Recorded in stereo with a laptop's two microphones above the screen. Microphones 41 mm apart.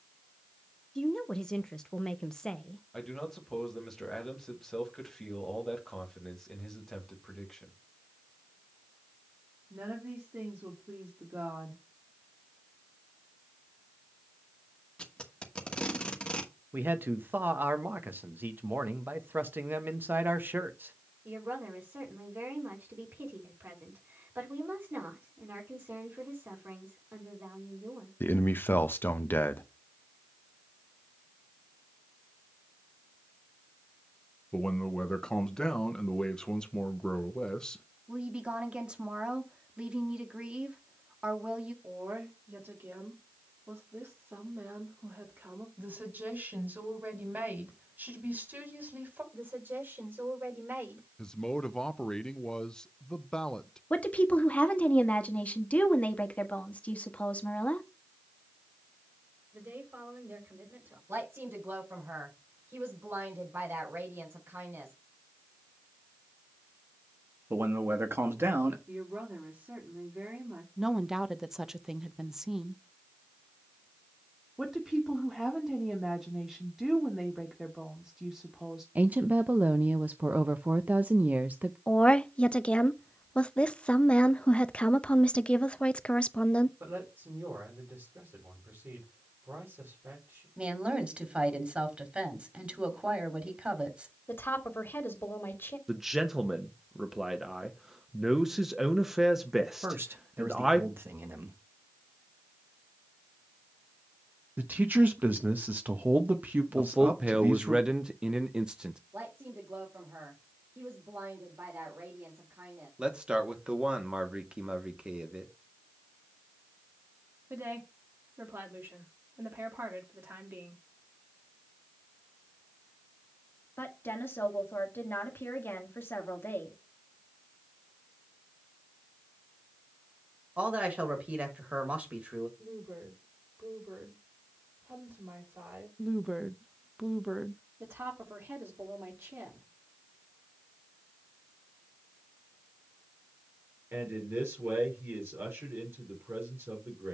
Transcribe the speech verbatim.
Do you know what his interest will make him say? I do not suppose that Mister Adams himself could feel all that confidence in his attempted prediction. None of these things will please the god. We had to thaw our moccasins each morning by thrusting them inside our shirts. Your brother is certainly very much to be pitied at present, but we must not, in our concern for his sufferings, undervalue yours. The enemy fell stone dead. But when the weather calms down and the waves once more grow less, will you be gone again tomorrow, leaving me to grieve? Or will you... Or, yet again, was this some man who had come up? The suggestions already made should be studiously followed. The suggestions already made. His mode of operating was the ballot. What do people who haven't any imagination do when they break their bones, do you suppose, Marilla? The day following their commitment to... Light seemed to glow from her. He was blinded by that radiance of kindness. But when the weather calms down... Your brother is certainly very much... No one doubted that such a thing had been seen. What do people who haven't any imagination do when they break their bones, do you suppose? Ancient Babylonia was for over four thousand years the... Or, yet again, was this some man who had come upon Mister Gilverthwaite's correspondent? But let Signora and the distressed one proceed, for I suspect she... Man learns to fight in self-defense and to acquire what he covets. The top of her head is below my chin. The gentleman, replied I, knows his own affairs best. First, there was the I... old thing in him. The teacher's business is to hold the pupils up. The full pail was reddened in an instant. Light seemed to glow from her. He was blinded by that radiance of kindness. Let's start with the one, Mavriki Mavrikeyevich. Good day, replied Lucian, and the pair parted for the time being. But Dennis Oglethorpe did not appear again for several days. All that I shall repeat after her must be true. Bluebird, bluebird, come to my side. Bluebird, bluebird. The top of her head is below my chin. And in this way he is ushered into the presence of the great.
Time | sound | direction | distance
0.9 | a woman speaking | 15° left (ahead or behind) | 0.6 m
2.9 | a man speaking | 10° left (ahead or behind) | 1.5 m
9.7 | a woman speaking | 80° right | 2 m
15.0 | tape being pulled | 30° left (ahead or behind) | 1.1 m
16.7 | a man speaking | 55° right (ahead or behind) | 1.0 m
21.2 | a woman speaking | 70° right (ahead or behind) | 4 m
28.2 | a man speaking | 60° left (ahead or behind) | 0.9 m
34.5 | a man speaking | 20° left (ahead or behind) | 0.9 m
38.1 | a woman speaking | 30° right (ahead or behind) | 1.9 m
41.8 | a woman speaking | 75° right (ahead or behind) | 2.5 m
45.8 | a woman speaking | 55° right (ahead or behind) | 4 m
49.3 | a woman speaking | 60° right (ahead or behind) | 4.5 m
51.2 | a man speaking | 20° left (ahead or behind) | 0.5 m
53.9 | a woman speaking | 35° left (ahead or behind) | 1.5 m
59.5 | a woman speaking | 55° right (ahead or behind) | 4 m
61.1 | a woman speaking | 85° right | 4.5 m
67.5 | a man speaking | 75° right (ahead or behind) | 1.2 m
68.9 | a woman speaking | 45° right (ahead or behind) | 2.5 m
70.8 | a woman speaking | 10° right (ahead or behind) | 0.7 m
74.6 | a woman speaking | 5° right (ahead or behind) | 1.0 m
79.0 | a woman speaking | 40° right (ahead or behind) | 0.5 m
81.9 | a woman speaking | 25° left (ahead or behind) | 0.7 m
86.8 | a man speaking | 80° right | 4.5 m
90.6 | a woman speaking | 35° right (ahead or behind) | 2.5 m
94.3 | a woman speaking | 60° left (ahead or behind) | 2.5 m
95.9 | a man speaking | 10° right (ahead or behind) | 1.1 m
99.8 | a man speaking | 70° right (ahead or behind) | 1.2 m
104.6 | a man speaking | 50° right (ahead or behind) | 0.9 m
106.8 | a man speaking | 20° right (ahead or behind) | 0.6 m
109.1 | a woman speaking | 75° right (ahead or behind) | 2.5 m
113.0 | a man speaking | 25° right (ahead or behind) | 1.1 m
117.5 | a woman speaking | 75° right (ahead or behind) | 2.5 m
123.8 | a woman speaking | 75° left (ahead or behind) | 1.8 m
130.6 | a man speaking | 35° right (ahead or behind) | 1.3 m
132.6 | a woman speaking | 70° right (ahead or behind) | 5.5 m
136.0 | a woman speaking | 10° right (ahead or behind) | 0.7 m
137.8 | a woman speaking | 75° right (ahead or behind) | 3 m
143.9 | a man speaking | 80° right | 4.5 m